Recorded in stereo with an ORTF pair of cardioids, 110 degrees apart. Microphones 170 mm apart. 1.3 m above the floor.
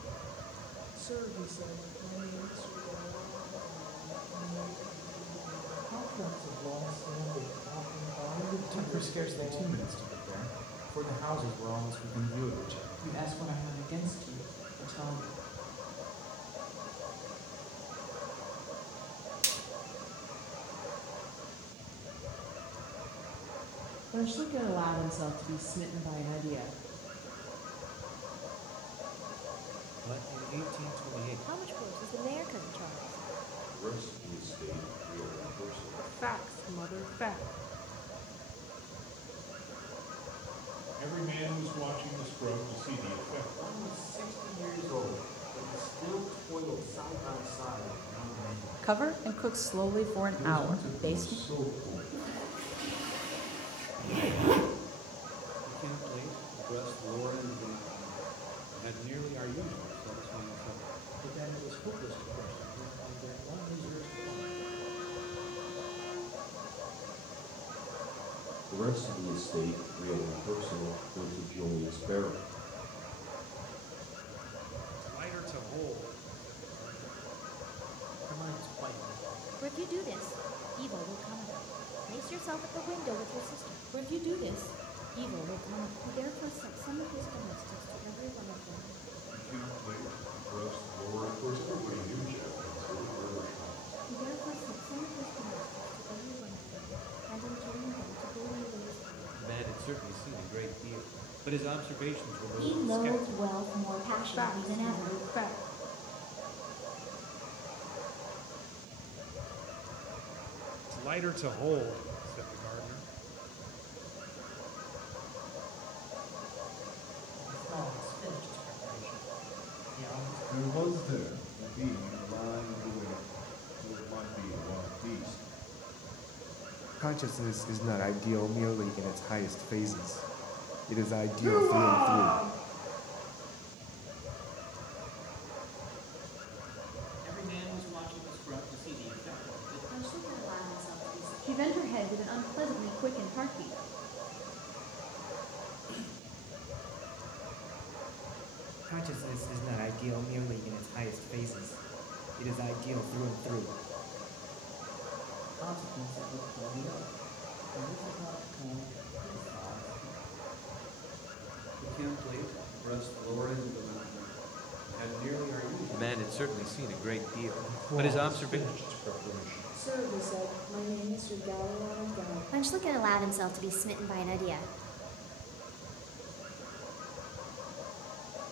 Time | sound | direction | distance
1.0 | a woman speaking | 50° right | 0.5 m
5.9 | a woman speaking | 25° right | 1.3 m
8.6 | a man speaking | 25° right | 1.6 m
13.0 | a woman speaking | 25° right | 2.5 m
19.4 | frying | 15° right | 0.8 m
24.1 | a woman speaking | 40° right | 0.7 m
30.0 | a man speaking | 40° right | 0.9 m
31.5 | a woman speaking | 45° right | 0.5 m
33.7 | a man speaking | 10° right | 1.9 m
36.0 | a woman speaking | 10° left | 0.6 m
41.0 | a man speaking | 60° right | 1.2 m
43.6 | a man speaking | 5° right | 2.5 m
48.8 | a woman speaking | 20° right | 0.6 m
50.4 | a man speaking | 70° right | 3 m
52.1 | a toilet flushing | 55° right | 1.5 m
54.0 | a zipper | 45° right | 0.9 m
55.7 | a man speaking | 40° right | 1.1 m
61.2 | a man speaking | 70° right | 1.0 m
64.0 | a violin | 5° right | 1.2 m
68.7 | a man speaking | 20° right | 1.3 m
75.0 | a man speaking | 60° right | 0.9 m
78.3 | a man speaking | 30° right | 1.0 m
79.6 | a woman speaking | 5° right | 0.5 m
83.9 | a woman speaking | 30° right | 0.9 m
86.0 | a woman speaking | 45° right | 0.8 m
89.3 | a man speaking | 5° right | 2.5 m
91.4 | a man speaking | 45° right | 2 m
94.1 | a woman speaking | straight ahead | 1.2 m
99.4 | a man speaking | 50° right | 0.8 m
102.6 | a woman speaking | 30° right | 1.6 m
104.1 | a woman speaking | 20° left | 0.9 m
110.9 | a man speaking | 45° right | 0.6 m
117.4 | a man speaking | 15° right | 2.5 m
120.5 | a man speaking | 55° left | 1.2 m
127.0 | a man speaking | 20° left | 0.6 m
131.4 | a shout | 25° right | 1.8 m
137.2 | a man speaking | 5° right | 2.5 m
139.9 | a woman speaking | 65° right | 2.5 m
141.4 | a woman speaking | 60° right | 0.7 m
145.9 | throat clearing | 20° left | 1.5 m
148.9 | a man speaking | 50° right | 1.1 m
155.4 | a man speaking | 5° right | 2 m
161.8 | a man speaking | 70° right | 1.7 m
165.9 | a man speaking | straight ahead | 0.6 m
167.6 | a man speaking | 50° right | 1.0 m
169.7 | a woman speaking | 15° right | 2 m
172.5 | a woman speaking | 65° right | 0.6 m